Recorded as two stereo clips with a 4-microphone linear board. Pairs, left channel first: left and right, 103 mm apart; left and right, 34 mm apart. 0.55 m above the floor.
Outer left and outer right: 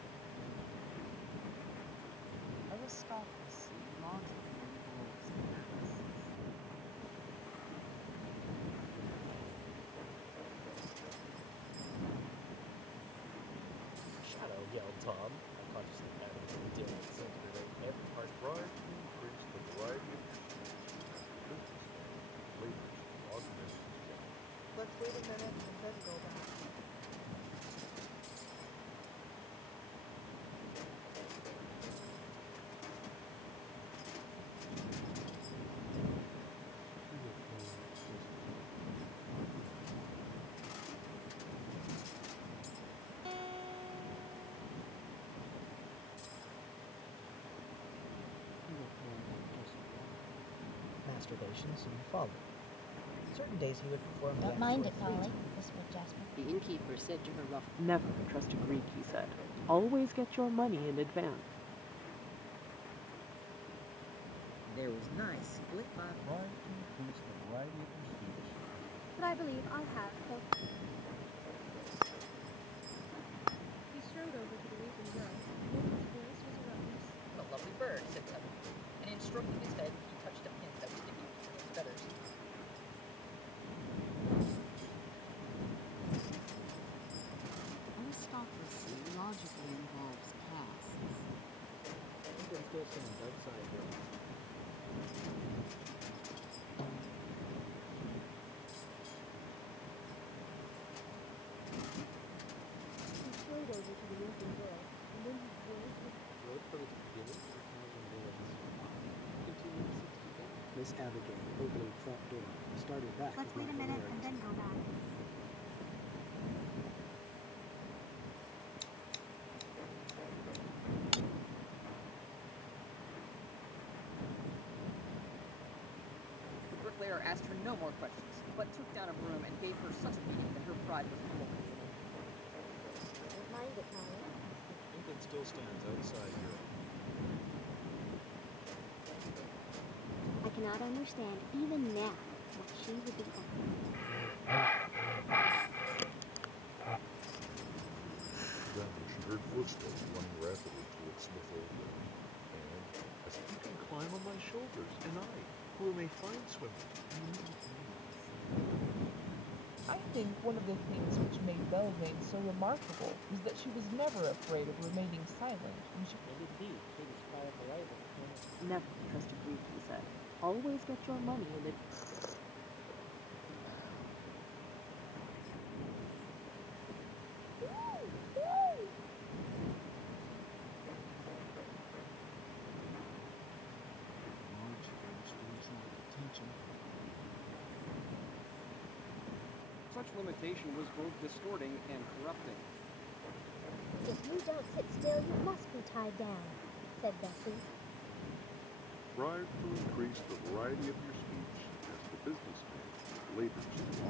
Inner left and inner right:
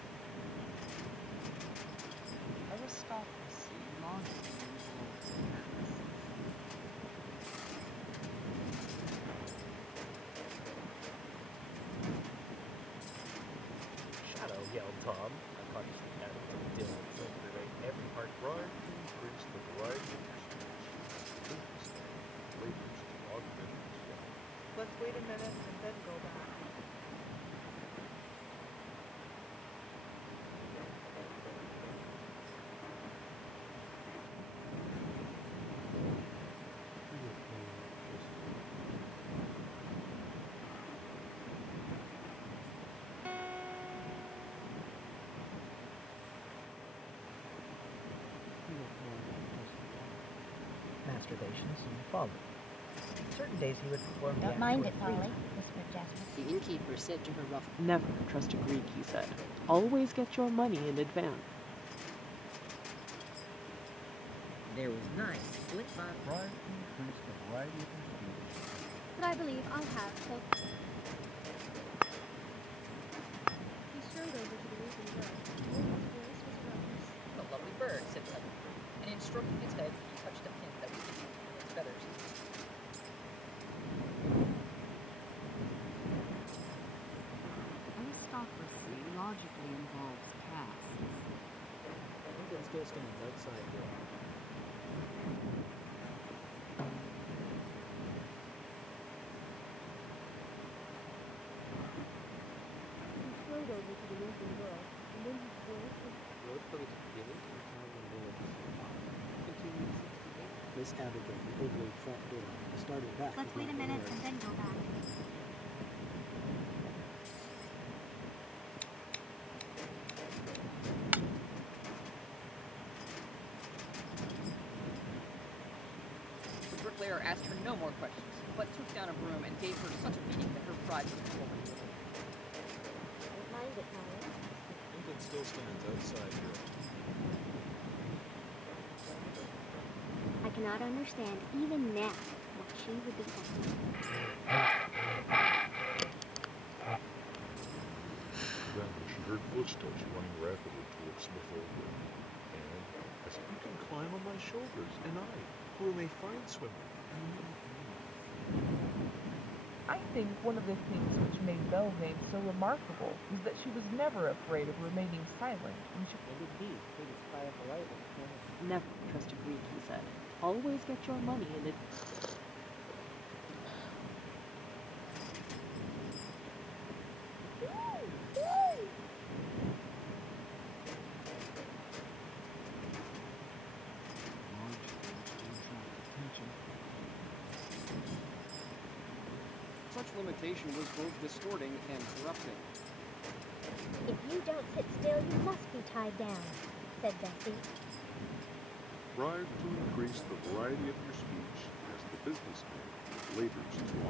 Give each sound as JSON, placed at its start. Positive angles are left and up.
{"t": 2.7, "sound": "a woman speaking", "side_deg": -30}
{"t": 9.2, "sound": "an explosion", "side_deg": -65}
{"t": 14.2, "sound": "a man speaking", "side_deg": -60}
{"t": 18.4, "sound": "a man speaking", "side_deg": -20}
{"t": 24.8, "sound": "a woman speaking", "side_deg": 40}
{"t": 37.1, "sound": "a man speaking", "side_deg": -40}
{"t": 43.2, "sound": "a guitar", "side_deg": -65}
{"t": 48.7, "sound": "a man speaking", "side_deg": 75}
{"t": 51.0, "sound": "a man speaking", "side_deg": 60}
{"t": 54.4, "sound": "a woman speaking", "side_deg": 55}
{"t": 56.4, "sound": "a woman speaking", "side_deg": -15}
{"t": 57.8, "sound": "a woman speaking", "side_deg": -20}
{"t": 64.7, "sound": "a man speaking", "side_deg": 35}
{"t": 66.2, "sound": "a man speaking", "side_deg": -65}
{"t": 69.2, "sound": "a woman speaking", "side_deg": 25}
{"t": 70.5, "sound": "a chime", "side_deg": -50}
{"t": 73.9, "sound": "a woman speaking", "side_deg": 5}
{"t": 77.3, "sound": "a man speaking", "side_deg": 5}
{"t": 88.0, "sound": "a woman speaking", "side_deg": 55}
{"t": 92.4, "sound": "a man speaking", "side_deg": -15}
{"t": 96.8, "sound": "a snare drum", "side_deg": 65}
{"t": 103.2, "sound": "a woman speaking", "side_deg": 65}
{"t": 106.3, "sound": "a man speaking", "side_deg": 45}
{"t": 110.7, "sound": "a man speaking", "side_deg": 0}
{"t": 113.4, "sound": "a woman speaking", "side_deg": -30}
{"t": 118.8, "sound": "scissors", "side_deg": 50}
{"t": 121.1, "sound": "a ringtone", "side_deg": -75}
{"t": 126.7, "sound": "a man speaking", "side_deg": -30}
{"t": 133.3, "sound": "a woman speaking", "side_deg": -10}
{"t": 134.9, "sound": "a man speaking", "side_deg": 10}
{"t": 140.4, "sound": "a woman speaking", "side_deg": 45}
{"t": 143.9, "sound": "breathing", "side_deg": 25}
{"t": 146.0, "sound": "a crack", "side_deg": 20}
{"t": 147.4, "sound": "breathing", "side_deg": 25}
{"t": 148.7, "sound": "a man speaking", "side_deg": -35}
{"t": 153.5, "sound": "a man speaking", "side_deg": -10}
{"t": 157.1, "sound": "a man speaking", "side_deg": -80}
{"t": 159.9, "sound": "a woman speaking", "side_deg": -75}
{"t": 166.3, "sound": "a man speaking", "side_deg": 80}
{"t": 168.6, "sound": "a woman speaking", "side_deg": -30}
{"t": 171.9, "sound": "a gasp", "side_deg": 25}
{"t": 177.6, "sound": "a bird", "side_deg": -35}
{"t": 184.4, "sound": "a man speaking", "side_deg": 55}
{"t": 189.9, "sound": "a man speaking", "side_deg": 10}
{"t": 194.1, "sound": "a woman speaking", "side_deg": 35}
{"t": 199.2, "sound": "a man speaking", "side_deg": 15}